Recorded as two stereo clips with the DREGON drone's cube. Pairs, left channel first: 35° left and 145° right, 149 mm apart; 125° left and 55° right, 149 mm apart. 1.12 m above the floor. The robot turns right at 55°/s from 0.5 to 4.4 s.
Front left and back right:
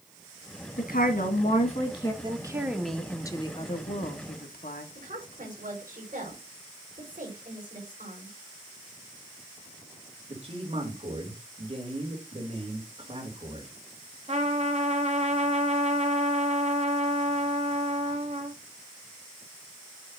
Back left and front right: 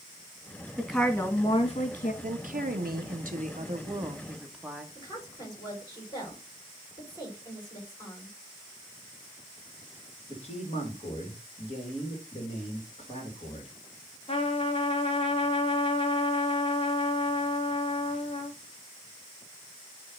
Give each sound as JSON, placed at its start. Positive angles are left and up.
{"t": 0.8, "sound": "a woman speaking", "azimuth_deg": 25, "distance_m": 1.9}
{"t": 2.2, "sound": "a woman speaking", "azimuth_deg": -90, "distance_m": 1.4}
{"t": 5.0, "sound": "a woman speaking", "azimuth_deg": -175, "distance_m": 5.0}
{"t": 10.3, "sound": "a man speaking", "azimuth_deg": 165, "distance_m": 3.0}
{"t": 14.3, "sound": "a trumpet", "azimuth_deg": 170, "distance_m": 1.6}